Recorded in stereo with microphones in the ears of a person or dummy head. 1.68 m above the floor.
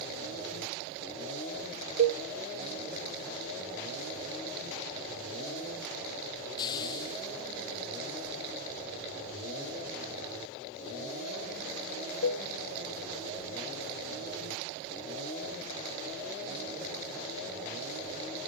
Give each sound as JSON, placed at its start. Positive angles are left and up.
{"t": 2.0, "sound": "a cowbell", "side_deg": -35, "distance_m": 0.6}
{"t": 6.6, "sound": "a hiss", "side_deg": 25, "distance_m": 0.9}
{"t": 12.2, "sound": "a cowbell", "side_deg": 70, "distance_m": 3.0}